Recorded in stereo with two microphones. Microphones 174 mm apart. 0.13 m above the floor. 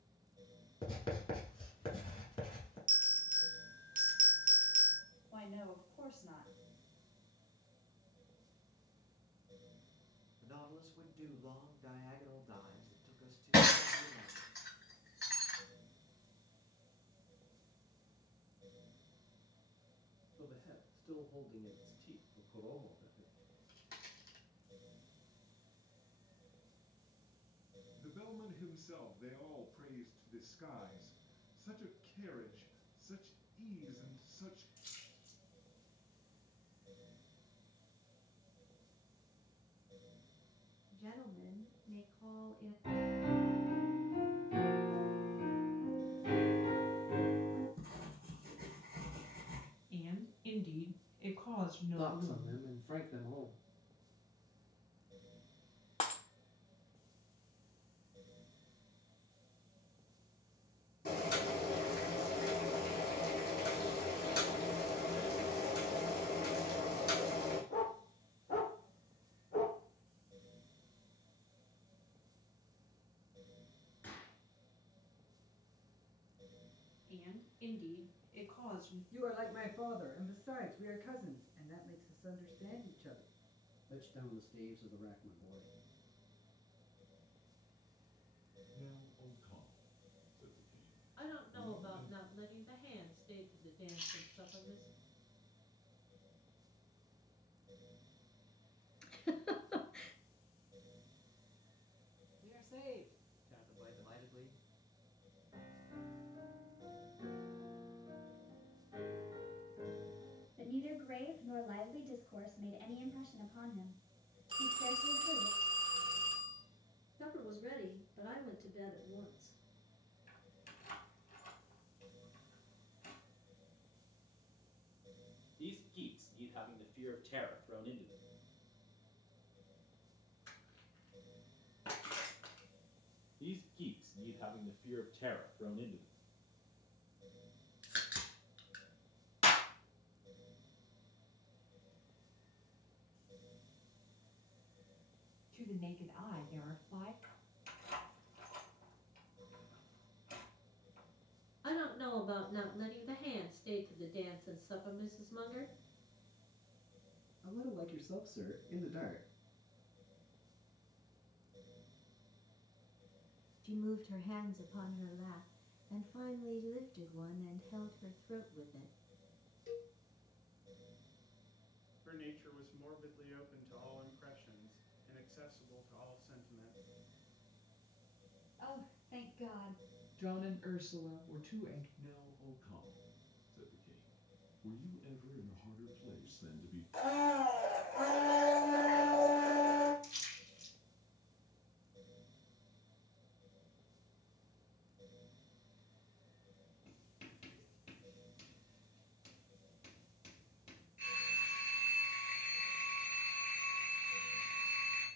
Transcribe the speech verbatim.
Why, no, of course not. The Nautilus would do long diagonal dives that took us to the land. So the head, still holding in its teeth the Koromo method. The bellman himself they all praised to the skies. Such a carriage, such ease, and such... Gentlemen may call in... And, indeed, it caused no Dock gloom. on them and frank them home. And, indeed, it caused... You are like my father, and besides, we are cousins, and that makes us understand each other. Let's down the staves of the rack, my boy. Now, O'Connell, said the king. I don't know about not letting the hand stay to the dance and supper, miss. We are saved, shouted the boy delightedly. But neither grave nor lively discourse made any impression upon him. He scarcely heard it. Supper was ready, but I went to bed at once. These geeks need having the fear of terror thrown into them. These geeks need having the fear of terror thrown into them. To the naked eye, there are five... I don't know about not letting the hand stay to the dance and supper, Missus Munger. A little like yourself, sir, in the dark. She moved her hands upon her lap, and finally lifted one and held her throat with it. Her nature was morbidly open to all impressions, and accessible to all sentiment. Oh, thank God. John and Ursula were too anxious. Now, O'Connell, said the king, were you ever in a harder place than to be...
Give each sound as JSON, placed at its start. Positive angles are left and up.
{"t": 0.8, "sound": "writing", "side_deg": 30, "distance_m": 1.2}
{"t": 2.9, "sound": "a bell", "side_deg": -55, "distance_m": 0.8}
{"t": 5.3, "sound": "a woman speaking", "side_deg": 40, "distance_m": 2.5}
{"t": 10.4, "sound": "a man speaking", "side_deg": -20, "distance_m": 1.0}
{"t": 13.5, "sound": "breaking glass", "side_deg": 65, "distance_m": 2.0}
{"t": 20.4, "sound": "a man speaking", "side_deg": 25, "distance_m": 1.3}
{"t": 23.4, "sound": "a crack", "side_deg": 60, "distance_m": 1.3}
{"t": 28.0, "sound": "a man speaking", "side_deg": 0, "distance_m": 1.9}
{"t": 34.8, "sound": "a splash", "side_deg": 55, "distance_m": 2.0}
{"t": 40.9, "sound": "a woman speaking", "side_deg": 10, "distance_m": 1.5}
{"t": 42.8, "sound": "a piano", "side_deg": -35, "distance_m": 2.5}
{"t": 47.8, "sound": "writing", "side_deg": -65, "distance_m": 1.5}
{"t": 49.9, "sound": "a woman speaking", "side_deg": 20, "distance_m": 2.5}
{"t": 52.0, "sound": "a man speaking", "side_deg": 30, "distance_m": 2.0}
{"t": 56.0, "sound": "breaking glass", "side_deg": 40, "distance_m": 0.7}
{"t": 61.0, "sound": "boiling", "side_deg": 65, "distance_m": 1.9}
{"t": 67.7, "sound": "a dog barking", "side_deg": 45, "distance_m": 2.0}
{"t": 74.0, "sound": "a gunshot", "side_deg": 10, "distance_m": 1.0}
{"t": 77.1, "sound": "a woman speaking", "side_deg": 45, "distance_m": 2.5}
{"t": 79.1, "sound": "a man speaking", "side_deg": -5, "distance_m": 1.6}
{"t": 83.9, "sound": "a man speaking", "side_deg": 25, "distance_m": 1.3}
{"t": 88.7, "sound": "a man speaking", "side_deg": 30, "distance_m": 2.0}
{"t": 91.2, "sound": "a woman speaking", "side_deg": 15, "distance_m": 1.6}
{"t": 93.9, "sound": "a splash", "side_deg": -10, "distance_m": 2.0}
{"t": 99.0, "sound": "a giggle", "side_deg": 5, "distance_m": 0.6}
{"t": 102.4, "sound": "a man speaking", "side_deg": -10, "distance_m": 1.7}
{"t": 105.5, "sound": "a piano", "side_deg": -25, "distance_m": 0.6}
{"t": 110.6, "sound": "a woman speaking", "side_deg": -25, "distance_m": 2.0}
{"t": 114.5, "sound": "a phone ringing", "side_deg": -30, "distance_m": 0.7}
{"t": 117.2, "sound": "a woman speaking", "side_deg": -40, "distance_m": 2.0}
{"t": 120.3, "sound": "keys jangling", "side_deg": 50, "distance_m": 1.3}
{"t": 125.6, "sound": "a man speaking", "side_deg": 35, "distance_m": 1.7}
{"t": 130.5, "sound": "crushing", "side_deg": 15, "distance_m": 1.6}
{"t": 133.4, "sound": "a man speaking", "side_deg": 30, "distance_m": 2.5}
{"t": 137.8, "sound": "a crack", "side_deg": -10, "distance_m": 1.3}
{"t": 139.4, "sound": "a clap", "side_deg": 40, "distance_m": 1.3}
{"t": 145.5, "sound": "a woman speaking", "side_deg": 55, "distance_m": 2.0}
{"t": 147.2, "sound": "keys jangling", "side_deg": 55, "distance_m": 1.9}
{"t": 151.6, "sound": "a woman speaking", "side_deg": 25, "distance_m": 1.6}
{"t": 157.4, "sound": "a man speaking", "side_deg": 5, "distance_m": 1.9}
{"t": 163.6, "sound": "a woman speaking", "side_deg": 25, "distance_m": 1.1}
{"t": 169.7, "sound": "a cowbell", "side_deg": 50, "distance_m": 0.6}
{"t": 172.1, "sound": "a man speaking", "side_deg": 5, "distance_m": 1.2}
{"t": 178.6, "sound": "a woman speaking", "side_deg": 50, "distance_m": 2.5}
{"t": 180.2, "sound": "a woman speaking", "side_deg": -10, "distance_m": 2.5}
{"t": 182.0, "sound": "a man speaking", "side_deg": 15, "distance_m": 1.8}
{"t": 186.9, "sound": "a blender", "side_deg": 15, "distance_m": 2.0}
{"t": 190.0, "sound": "a splash", "side_deg": -50, "distance_m": 0.9}
{"t": 196.8, "sound": "writing", "side_deg": 40, "distance_m": 2.0}
{"t": 201.0, "sound": "a phone ringing", "side_deg": 50, "distance_m": 1.4}